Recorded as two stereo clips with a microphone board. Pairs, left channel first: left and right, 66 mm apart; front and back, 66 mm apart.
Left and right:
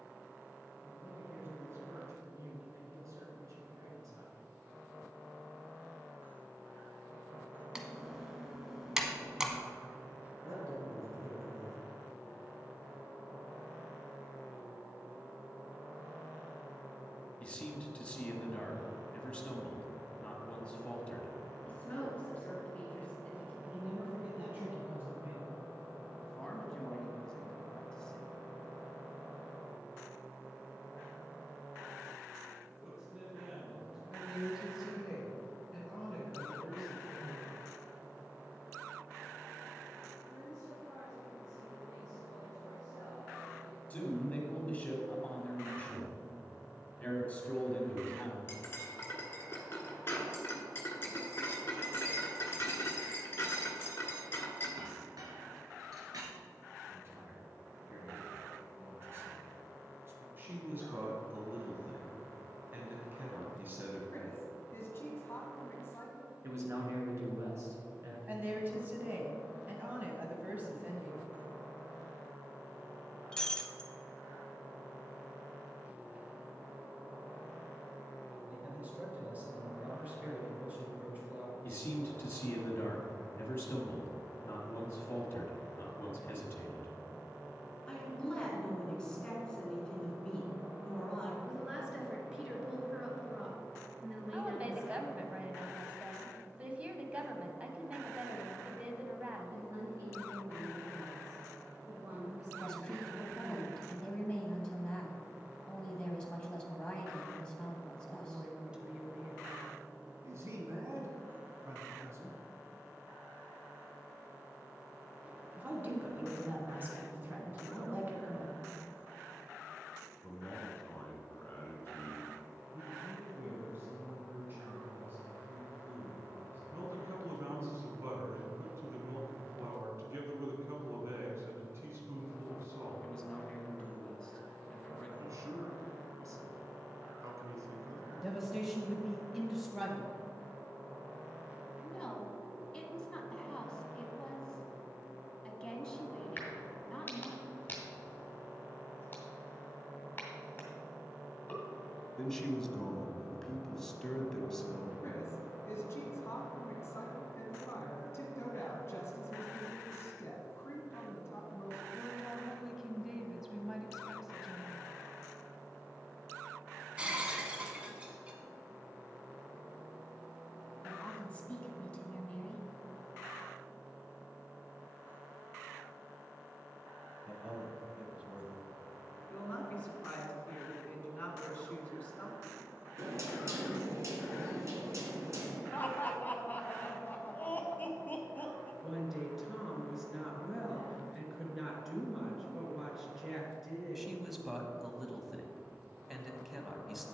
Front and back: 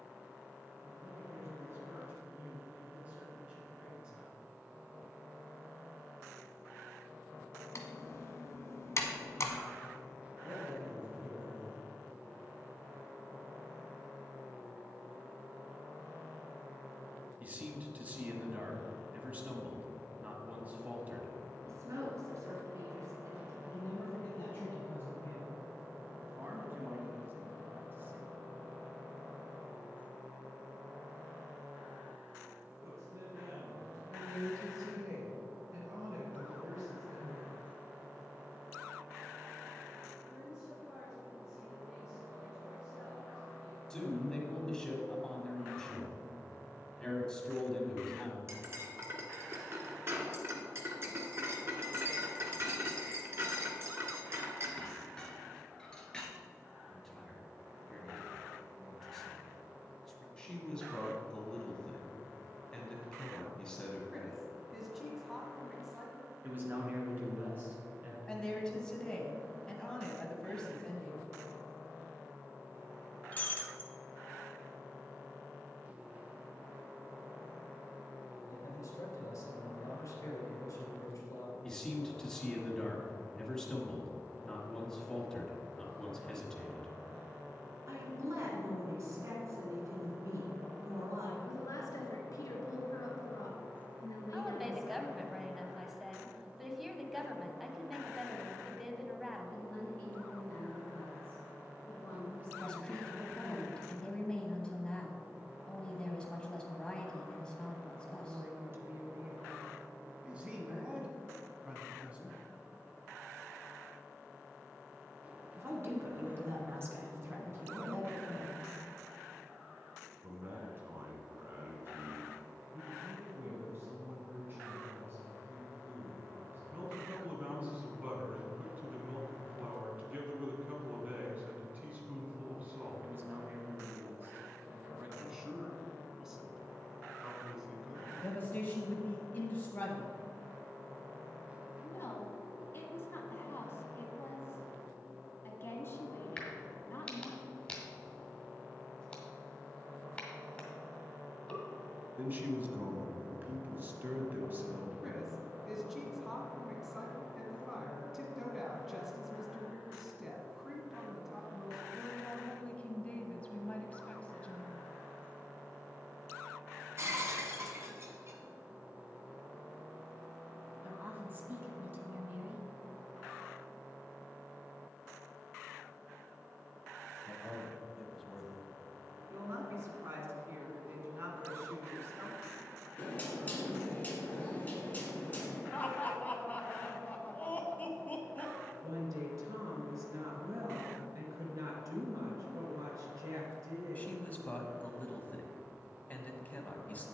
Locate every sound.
0.8 s a man speaking: 145° right, 3 m; by 4.4 s 105° right, 3 m
7.8 s typing on a keyboard: 10° right, 1.1 m
10.4 s a man speaking: 115° right, 3 m
17.4 s a man speaking: 145° left, 1.3 m
21.6 s a woman speaking: 155° left, 2 m
23.6 s a man speaking: 45° right, 1.5 m
26.2 s a man speaking: 160° left, 1.3 m
32.8 s a man speaking: 170° right, 2.5 m
34.1 s a woman speaking: 175° right, 2 m
40.3 s a woman speaking: 105° right, 3 m
43.9 s a man speaking: 65° left, 1.5 m
48.5 s cutlery clinking: 140° left, 1.4 m
54.8 s a clink: 80° right, 1.8 m
56.9 s a man speaking: 85° right, 1.7 m
60.4 s a man speaking: 70° right, 1.2 m
64.1 s a woman speaking: 95° left, 1.7 m
66.4 s a man speaking: 125° right, 2.5 m
68.3 s a woman speaking: 70° right, 1.4 m
73.3 s breaking glass: 25° left, 0.6 m
78.5 s a man speaking: 25° right, 3 m
81.6 s a man speaking: 75° left, 1.1 m
87.9 s a woman speaking: 165° left, 2.5 m
91.4 s a woman speaking: 10° right, 2.5 m
94.3 s a woman speaking: 100° right, 1.0 m
99.5 s a woman speaking: 70° right, 2 m
102.6 s a woman speaking: 45° left, 1.1 m
108.1 s a woman speaking: 160° right, 1.4 m
110.2 s a man speaking: 115° right, 1.4 m
115.6 s a woman speaking: 145° right, 2 m
120.2 s a man speaking: 140° left, 2.5 m
122.7 s a man speaking: 135° right, 1.5 m
126.7 s a man speaking: 125° right, 2.5 m
133.0 s a man speaking: 155° left, 1.4 m
135.2 s a man speaking: 100° right, 1.7 m
138.1 s a man speaking: 5° right, 1.1 m
141.8 s a woman speaking: 20° left, 1.4 m
146.4 s a crack: 60° left, 1.8 m
152.2 s a man speaking: 165° left, 1.1 m
155.0 s a woman speaking: 95° left, 1.7 m
161.9 s a woman speaking: 15° right, 1.0 m
167.0 s breaking glass: 155° right, 1.1 m
170.8 s a woman speaking: 145° left, 1.2 m
177.3 s a man speaking: 90° right, 1.0 m
179.3 s a woman speaking: 150° left, 1.8 m
183.0 s knocking: 60° right, 1.8 m
185.7 s laughter: 45° left, 1.2 m
188.8 s a woman speaking: 175° right, 2.5 m
193.9 s a man speaking: 5° right, 1.1 m